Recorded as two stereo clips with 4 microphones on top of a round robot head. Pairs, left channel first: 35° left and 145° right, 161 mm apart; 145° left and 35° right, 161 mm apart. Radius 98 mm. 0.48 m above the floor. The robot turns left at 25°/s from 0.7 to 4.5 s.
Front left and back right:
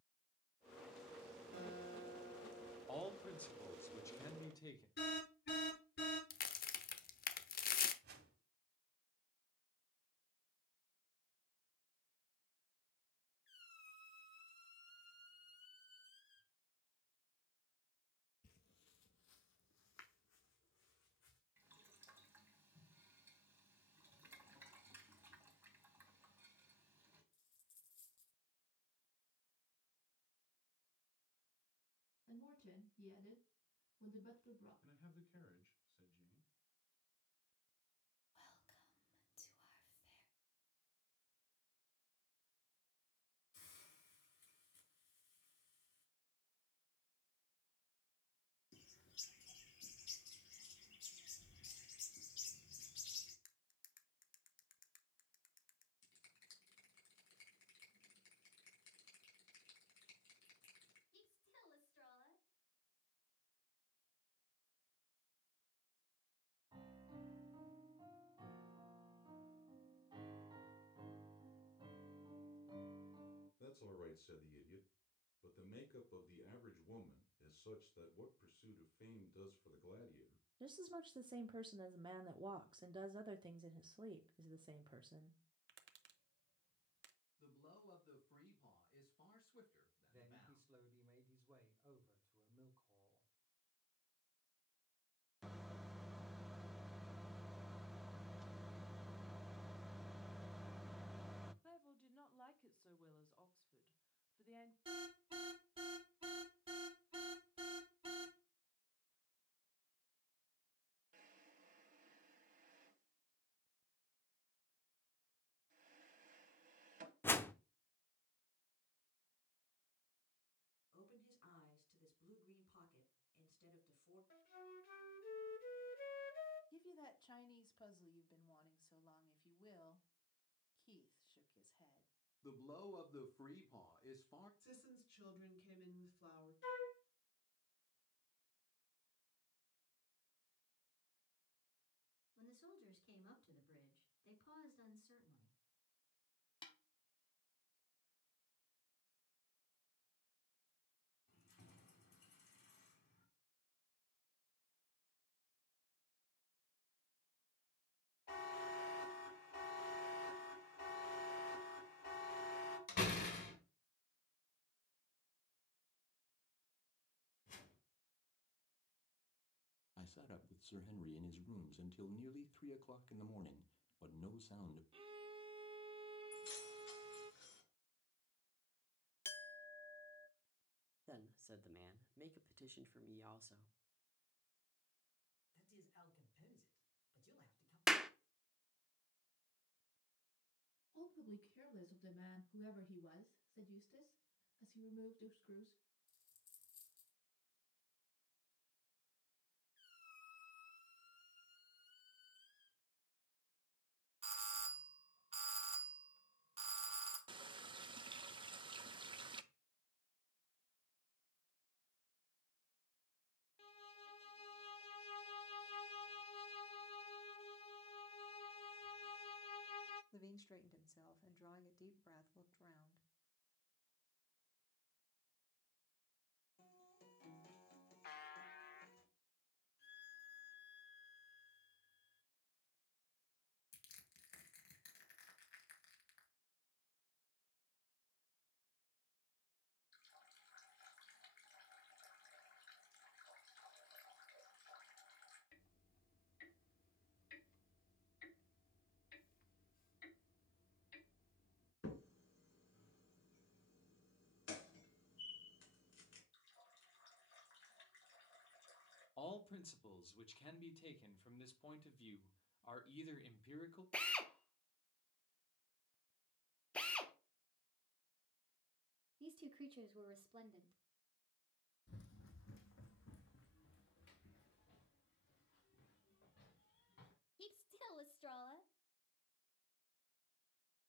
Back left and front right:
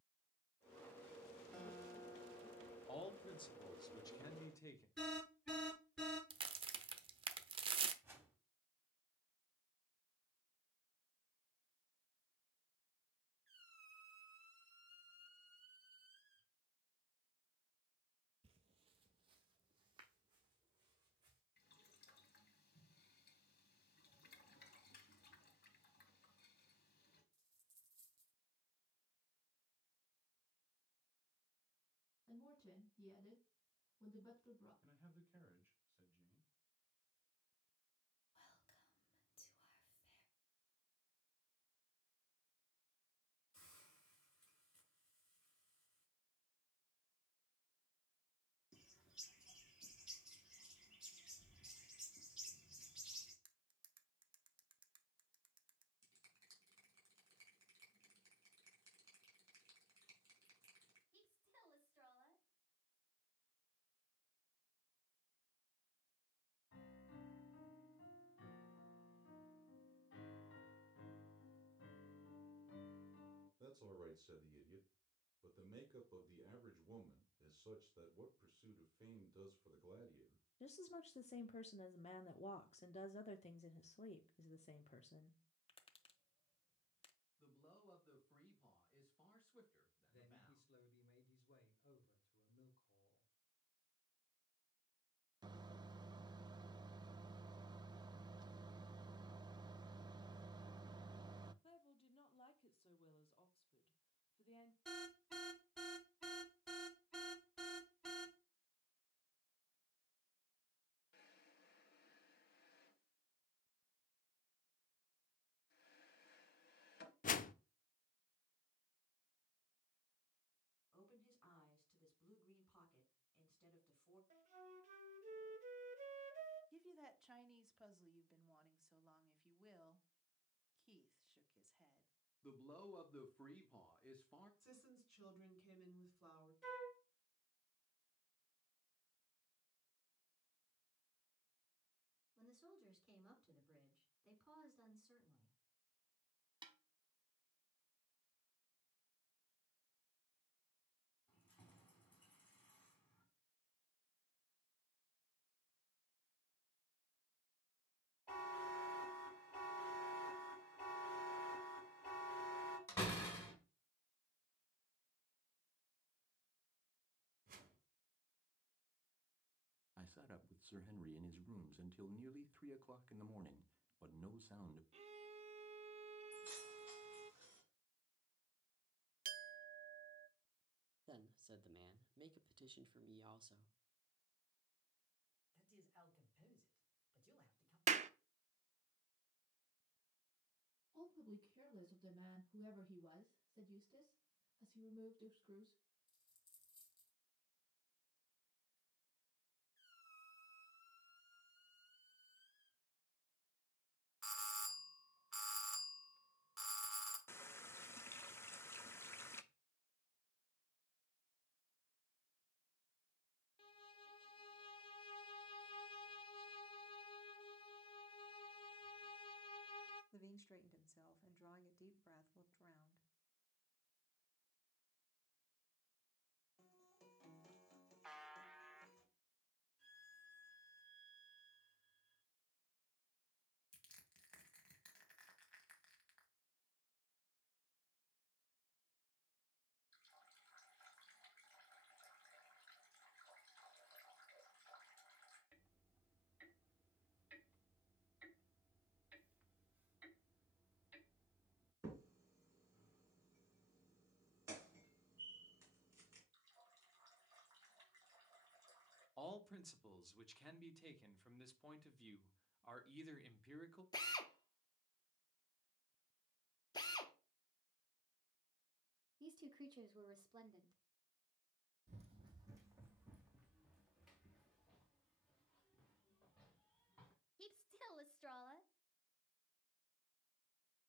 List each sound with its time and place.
1.5 s a guitar: 130° right, 2 m; by 2.8 s 160° right, 2 m
2.9 s a man speaking: 125° left, 1.4 m; by 4.9 s 85° left, 1.4 m
5.0 s an alarm: 55° left, 6.5 m
6.3 s a crack: 20° left, 1.0 m
8.0 s a whoosh: 115° right, 1.6 m
13.5 s a squeak: 60° left, 5 m
18.4 s footsteps: 10° left, 0.6 m; by 21.4 s 30° left, 2.5 m
21.6 s boiling: 140° left, 2 m
27.3 s a dropped coin: 35° left, 5 m
32.3 s a woman speaking: 70° left, 4 m
34.8 s a man speaking: 40° left, 3.5 m
38.4 s whispering: 90° left, 2 m
43.5 s a hiss: 60° left, 4.5 m
48.7 s a bird: 50° left, 2.5 m
53.5 s cutlery clinking: 20° left, 0.9 m
56.0 s a finger snap: 35° left, 5 m
61.1 s a woman speaking: 40° left, 4.5 m
66.7 s a piano: 150° left, 1.0 m
73.6 s a man speaking: 30° left, 1.7 m
80.6 s a woman speaking: 170° left, 0.8 m
85.7 s tapping: 160° right, 1.0 m
87.4 s a man speaking: 65° left, 2.5 m
90.1 s a man speaking: 145° left, 1.8 m
95.4 s a microwave: 55° right, 0.5 m
101.6 s a woman speaking: 115° left, 1.3 m
104.8 s an alarm: 130° right, 2.5 m
111.1 s a drawer: 175° left, 1.1 m
117.2 s a whoosh: 115° left, 0.6 m
120.9 s a woman speaking: 60° left, 4.5 m
124.3 s a flute: 5° left, 1.2 m
126.7 s a woman speaking: 50° left, 1.2 m
132.4 s a man speaking: 70° left, 1.2 m
134.6 s a woman speaking: 55° left, 5 m
136.6 s a flute: 55° left, 2.5 m
142.4 s a woman speaking: 50° left, 5 m
146.6 s a snare drum: straight ahead, 1.4 m
151.3 s keys jangling: 65° left, 3.5 m
158.3 s a buzzer: 60° left, 4 m
162.9 s a door slam: 70° left, 3.5 m
167.5 s a whoosh: 5° right, 1.4 m
170.0 s a man speaking: 35° left, 1.0 m
174.9 s a violin: 85° right, 0.5 m
176.3 s keys jangling: 45° left, 4 m
179.2 s a clink: 35° right, 0.6 m
181.1 s a man speaking: 75° right, 0.8 m
185.5 s a man speaking: 45° left, 3.5 m
187.9 s a clap: 60° right, 0.7 m
190.9 s a woman speaking: 30° left, 5.5 m
196.1 s a dropped coin: 75° left, 3 m
199.8 s a squeak: 70° left, 1.9 m
204.2 s a doorbell: 125° right, 2 m
207.3 s a running tap: 155° right, 0.6 m
213.6 s a violin: 90° left, 0.6 m
220.1 s a woman speaking: 85° left, 1.1 m
226.6 s a guitar: 55° left, 2.5 m
228.0 s a buzzer: 50° left, 0.7 m
229.8 s a violin: 55° left, 6.5 m
233.7 s crushing: 60° left, 2 m
239.9 s a running tap: 65° left, 4 m
245.5 s ticking: 45° left, 1.2 m
251.8 s a crack: 35° left, 3 m
256.3 s a running tap: 35° left, 4 m
259.2 s a man speaking: 55° left, 1.4 m
263.9 s a drill: 110° left, 1.1 m
269.2 s a woman speaking: 95° right, 1.0 m
271.9 s running footsteps: 10° left, 0.8 m; by 277.1 s 60° left, 5 m
277.4 s a woman speaking: 60° left, 0.9 m